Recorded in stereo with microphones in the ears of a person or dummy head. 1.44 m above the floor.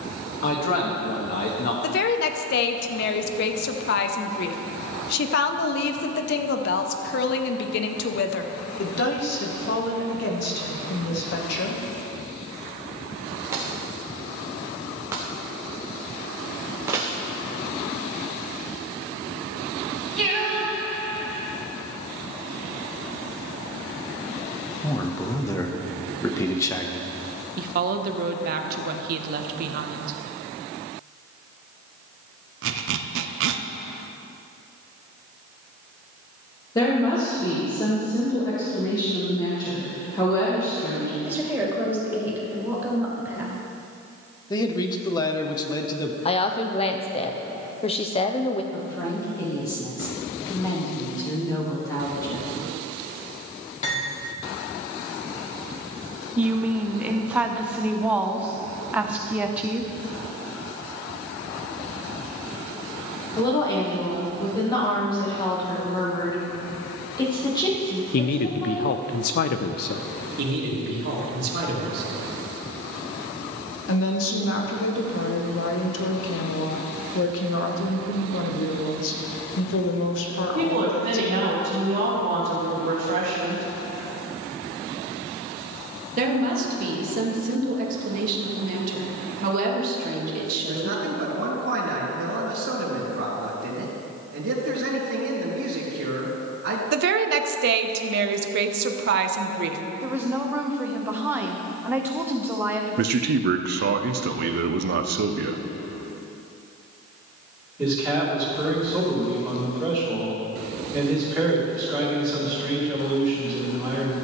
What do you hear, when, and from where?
0.4 s a man speaking: 50° left (ahead or behind), 1.6 m
1.8 s a woman speaking: 65° left (ahead or behind), 0.7 m
8.8 s a woman speaking: 65° left (ahead or behind), 1.3 m
13.5 s a drawer: 15° right (ahead or behind), 0.7 m
20.2 s singing: centre (ahead or behind), 3 m
24.8 s a man speaking: 20° left (ahead or behind), 0.9 m
27.6 s a woman speaking: 50° right (ahead or behind), 0.8 m
32.6 s a zipper: 75° right (ahead or behind), 0.6 m
36.8 s a woman speaking: 30° left (ahead or behind), 1.8 m
41.2 s a woman speaking: 10° right (ahead or behind), 2.5 m
44.5 s a man speaking: 30° left (ahead or behind), 0.9 m
46.2 s a woman speaking: 30° left (ahead or behind), 0.7 m
48.7 s a woman speaking: 25° left (ahead or behind), 1.7 m
53.8 s cutlery clinking: 45° left (ahead or behind), 2.0 m
56.4 s a woman speaking: 10° right (ahead or behind), 0.5 m
63.4 s a woman speaking: 25° left (ahead or behind), 1.5 m
68.1 s a man speaking: 50° left (ahead or behind), 0.5 m
70.4 s a man speaking: 60° right (ahead or behind), 2.5 m
73.9 s a woman speaking: 85° left, 1.0 m
80.5 s a woman speaking: 45° right (ahead or behind), 1.7 m
86.2 s a woman speaking: 50° right (ahead or behind), 2.0 m
90.7 s a man speaking: 70° right (ahead or behind), 2 m
96.9 s a woman speaking: 65° right (ahead or behind), 0.8 m
100.0 s a woman speaking: 10° right (ahead or behind), 1.0 m
103.0 s a man speaking: 60° right (ahead or behind), 0.6 m
107.8 s a man speaking: 5° right (ahead or behind), 3.5 m